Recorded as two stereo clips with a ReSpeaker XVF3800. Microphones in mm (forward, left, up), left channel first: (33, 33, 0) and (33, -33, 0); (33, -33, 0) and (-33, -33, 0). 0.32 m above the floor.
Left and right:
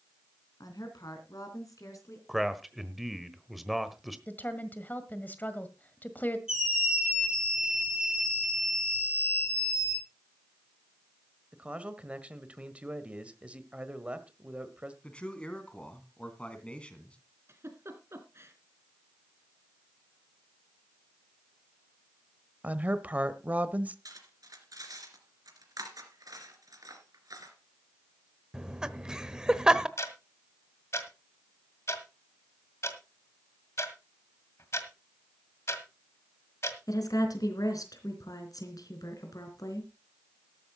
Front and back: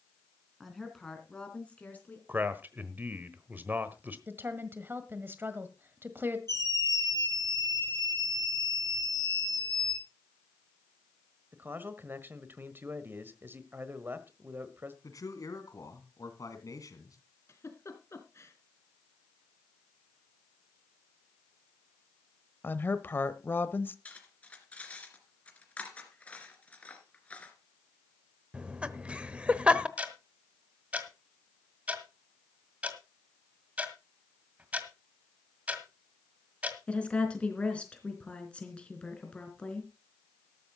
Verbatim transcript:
On her part, Robin scarcely... Kraft, indeed, was not the... determined to help in the struggle to clear... The causal connection between two ideas is either left without... Pres the true Iroquois, or Five Nations... On her part, Robin's... It has got to be risked, replied Saint Hubert abruptly.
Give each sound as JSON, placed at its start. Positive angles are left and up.
{"t": 0.6, "sound": "a woman speaking", "azimuth_deg": 90, "distance_m": 3.5}
{"t": 2.3, "sound": "a man speaking", "azimuth_deg": 180, "distance_m": 1.3}
{"t": 4.3, "sound": "a woman speaking", "azimuth_deg": 140, "distance_m": 1.4}
{"t": 6.5, "sound": "a scream", "azimuth_deg": -165, "distance_m": 8.5}
{"t": 11.5, "sound": "a man speaking", "azimuth_deg": -150, "distance_m": 1.4}
{"t": 15.0, "sound": "a man speaking", "azimuth_deg": 20, "distance_m": 3.0}
{"t": 17.5, "sound": "a giggle", "azimuth_deg": -45, "distance_m": 2.0}
{"t": 22.6, "sound": "a woman speaking", "azimuth_deg": -35, "distance_m": 1.1}
{"t": 24.1, "sound": "cutlery clinking", "azimuth_deg": -70, "distance_m": 2.5}
{"t": 28.5, "sound": "laughter", "azimuth_deg": -150, "distance_m": 0.9}
{"t": 30.0, "sound": "ticking", "azimuth_deg": 120, "distance_m": 1.7}
{"t": 36.9, "sound": "a woman speaking", "azimuth_deg": 70, "distance_m": 3.5}